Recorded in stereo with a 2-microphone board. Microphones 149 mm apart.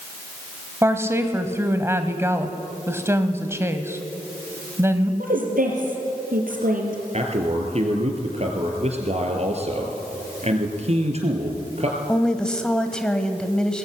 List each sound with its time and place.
0.8 s a woman speaking: 15° right (ahead or behind), 1.6 m
5.2 s a woman speaking: 65° right (ahead or behind), 5 m
7.1 s a man speaking: 45° right (ahead or behind), 4 m
12.1 s a woman speaking: 5° left (ahead or behind), 1.6 m